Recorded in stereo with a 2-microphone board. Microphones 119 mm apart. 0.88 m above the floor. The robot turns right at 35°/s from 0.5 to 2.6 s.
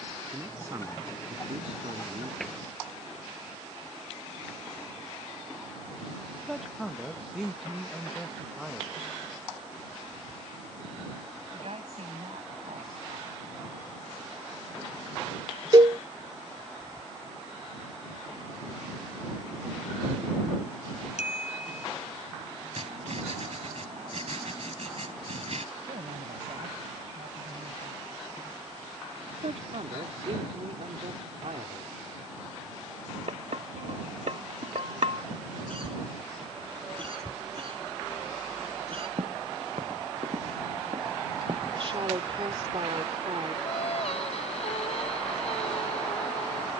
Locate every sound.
0.3 s a man speaking: 155° right; by 2.3 s 90° right
2.4 s a cupboard door: 5° left (ahead or behind); by 2.5 s 10° left (ahead or behind)
6.5 s a man speaking: centre (ahead or behind)
11.5 s a woman speaking: 60° right (ahead or behind)
15.7 s a cowbell: 40° right (ahead or behind)
21.2 s a bicycle bell: 70° left (ahead or behind)
22.8 s writing: 60° right (ahead or behind)
25.9 s a man speaking: 75° right (ahead or behind)
29.4 s a man speaking: 70° right (ahead or behind)
33.3 s dishes clattering: 65° right (ahead or behind)
35.7 s a cough: 50° right (ahead or behind)
39.2 s footsteps: 75° right (ahead or behind); by 41.6 s 55° right (ahead or behind)
41.7 s a woman speaking: 50° right (ahead or behind)
43.6 s singing: 65° left (ahead or behind)